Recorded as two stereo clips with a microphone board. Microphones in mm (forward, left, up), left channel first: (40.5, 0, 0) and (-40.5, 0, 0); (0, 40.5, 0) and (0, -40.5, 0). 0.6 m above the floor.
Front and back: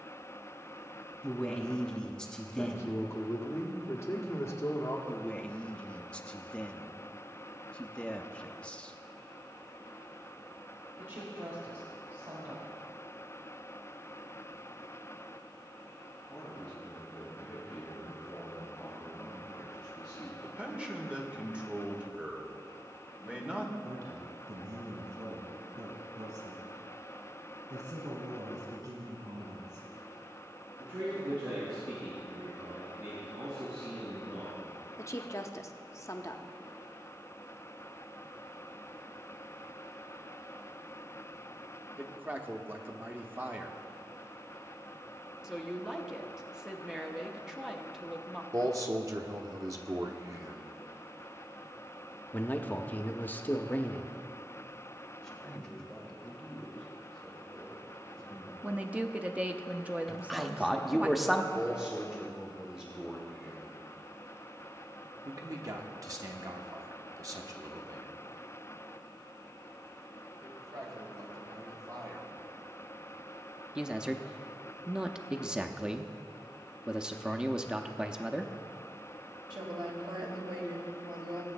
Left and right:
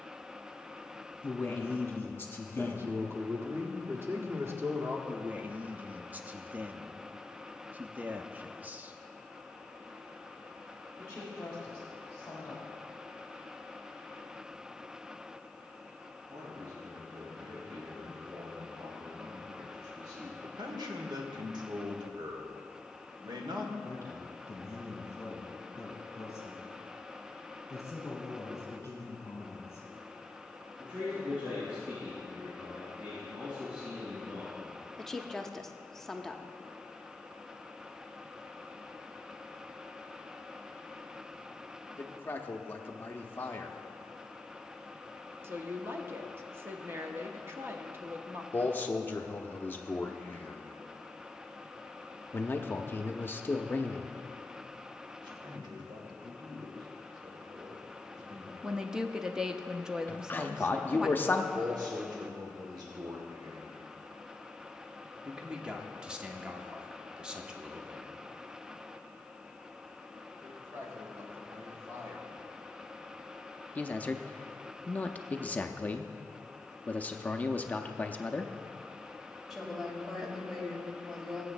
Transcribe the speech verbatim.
Where he leads to them. Thank you, Uncle Wiggily, for taking us to an opera. Where he leads to them, to their place. The Chief Justice summed up. The passion that controlled her may not demanding flow but pulsing. The civil war is beginning volumes. The trait of which I am speaking to you may be also seen in the dog. The Chief Justice summed up. It crackled like a mighty fire. So you like it, said Merrily, trying to look mock. Ball soldier held out his gory hand. When nightfall came, it was still raining. When they do get a day to enjoy themselves. I thought you were some... Ball soldier held out his gory hand. Who can be got to stand guard fire for such a little rain? It crackled like a mighty fire. Hughes answered, not exactly. Whether Sophronia was adopted by his mother? Chuckleback quietly waited while the old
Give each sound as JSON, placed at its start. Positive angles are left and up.
{"t": 1.2, "sound": "a man speaking", "azimuth_deg": 70, "distance_m": 1.3}
{"t": 2.6, "sound": "a man speaking", "azimuth_deg": -45, "distance_m": 1.5}
{"t": 5.1, "sound": "a man speaking", "azimuth_deg": -60, "distance_m": 0.7}
{"t": 11.0, "sound": "a woman speaking", "azimuth_deg": 145, "distance_m": 1.9}
{"t": 16.3, "sound": "a man speaking", "azimuth_deg": -75, "distance_m": 4.0}
{"t": 20.4, "sound": "a man speaking", "azimuth_deg": -105, "distance_m": 1.5}
{"t": 23.8, "sound": "a man speaking", "azimuth_deg": 150, "distance_m": 4.5}
{"t": 30.8, "sound": "a man speaking", "azimuth_deg": -160, "distance_m": 4.0}
{"t": 35.0, "sound": "a woman speaking", "azimuth_deg": 10, "distance_m": 0.7}
{"t": 42.0, "sound": "a man speaking", "azimuth_deg": 130, "distance_m": 0.8}
{"t": 45.4, "sound": "a woman speaking", "azimuth_deg": -105, "distance_m": 0.9}
{"t": 48.5, "sound": "a man speaking", "azimuth_deg": 150, "distance_m": 1.0}
{"t": 52.3, "sound": "a man speaking", "azimuth_deg": 45, "distance_m": 0.7}
{"t": 55.2, "sound": "a man speaking", "azimuth_deg": -85, "distance_m": 2.0}
{"t": 58.6, "sound": "a woman speaking", "azimuth_deg": -150, "distance_m": 0.5}
{"t": 60.1, "sound": "a man speaking", "azimuth_deg": 95, "distance_m": 0.7}
{"t": 61.5, "sound": "a man speaking", "azimuth_deg": -105, "distance_m": 1.6}
{"t": 65.2, "sound": "a man speaking", "azimuth_deg": -160, "distance_m": 1.0}
{"t": 70.4, "sound": "a man speaking", "azimuth_deg": -145, "distance_m": 2.5}
{"t": 73.8, "sound": "a man speaking", "azimuth_deg": 120, "distance_m": 0.6}
{"t": 79.5, "sound": "a woman speaking", "azimuth_deg": -175, "distance_m": 2.0}